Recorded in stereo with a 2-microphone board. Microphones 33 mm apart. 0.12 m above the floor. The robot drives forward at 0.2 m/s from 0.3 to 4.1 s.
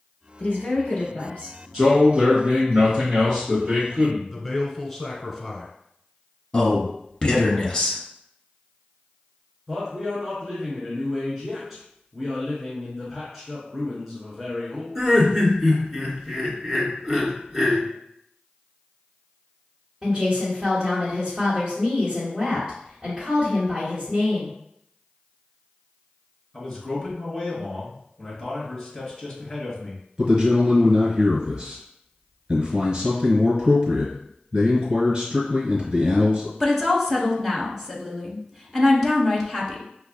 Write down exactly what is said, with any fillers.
It is very good advice. So, there being nothing else that they could... The baleful sacrifice. Oh, bitterness. But we are not living in a new age yet. We are living in the patched-up ruins of a very old... And Jason fell down at his father's knees and wept, and called him by his name. I was groping my way along when I thought I heard steps just ahead of me. But the gentlemen would not hear of this, and to find something more appropriate, they inquired strictly into the annals. But it's all settled now, said Lily, and I'm downright happy.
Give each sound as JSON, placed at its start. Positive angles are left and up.
{"t": 0.4, "sound": "a woman speaking", "side_deg": 45, "distance_m": 1.8}
{"t": 1.7, "sound": "a man speaking", "side_deg": -10, "distance_m": 1.5}
{"t": 4.3, "sound": "a man speaking", "side_deg": 0, "distance_m": 1.1}
{"t": 6.5, "sound": "a man speaking", "side_deg": 20, "distance_m": 1.2}
{"t": 9.7, "sound": "a man speaking", "side_deg": -5, "distance_m": 1.2}
{"t": 14.9, "sound": "laughter", "side_deg": -15, "distance_m": 1.4}
{"t": 20.0, "sound": "a woman speaking", "side_deg": -20, "distance_m": 1.7}
{"t": 26.5, "sound": "a man speaking", "side_deg": 10, "distance_m": 1.5}
{"t": 30.2, "sound": "a man speaking", "side_deg": -25, "distance_m": 1.3}
{"t": 36.6, "sound": "a woman speaking", "side_deg": -5, "distance_m": 1.1}